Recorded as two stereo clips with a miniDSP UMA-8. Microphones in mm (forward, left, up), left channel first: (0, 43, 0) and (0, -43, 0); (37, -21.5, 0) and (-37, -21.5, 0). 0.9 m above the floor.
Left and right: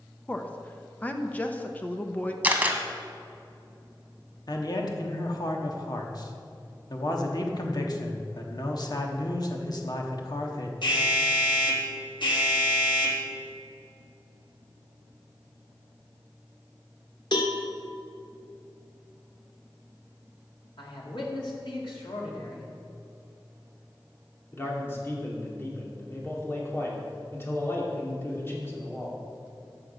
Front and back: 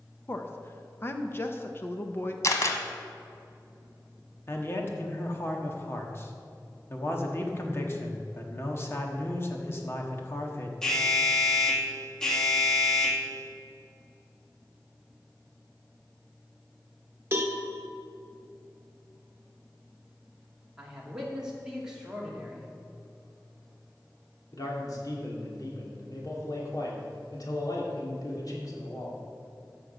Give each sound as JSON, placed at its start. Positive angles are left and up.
{"t": 0.3, "sound": "a woman speaking", "azimuth_deg": 30, "distance_m": 0.8}
{"t": 2.4, "sound": "a camera shutter", "azimuth_deg": -20, "distance_m": 1.1}
{"t": 4.5, "sound": "a man speaking", "azimuth_deg": 55, "distance_m": 1.3}
{"t": 10.8, "sound": "an alarm", "azimuth_deg": 80, "distance_m": 1.7}
{"t": 17.3, "sound": "a cowbell", "azimuth_deg": 125, "distance_m": 1.2}
{"t": 20.8, "sound": "a man speaking", "azimuth_deg": 100, "distance_m": 2.5}
{"t": 24.5, "sound": "a man speaking", "azimuth_deg": 30, "distance_m": 2.5}